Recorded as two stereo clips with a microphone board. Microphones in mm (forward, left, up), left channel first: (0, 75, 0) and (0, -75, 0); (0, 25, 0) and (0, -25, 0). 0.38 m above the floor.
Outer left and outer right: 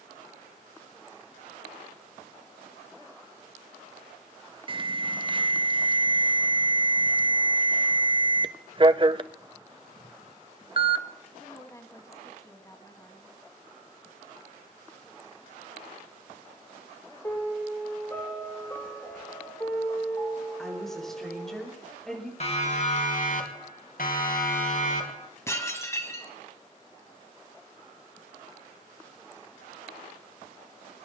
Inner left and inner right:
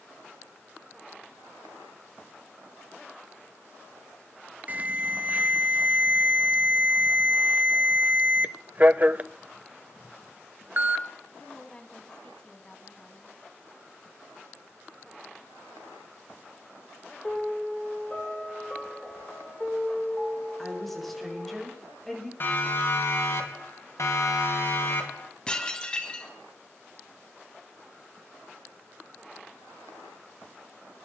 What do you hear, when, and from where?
4.7 s an alarm: 35° right (ahead or behind), 0.7 m
11.3 s a woman speaking: 20° left (ahead or behind), 3 m
17.2 s a piano: 20° left (ahead or behind), 9.5 m
20.6 s a woman speaking: 5° left (ahead or behind), 6 m
22.4 s a siren: 50° left (ahead or behind), 3.5 m; by 25.3 s 45° left (ahead or behind), 3 m
25.5 s dishes clattering: 20° left (ahead or behind), 2.0 m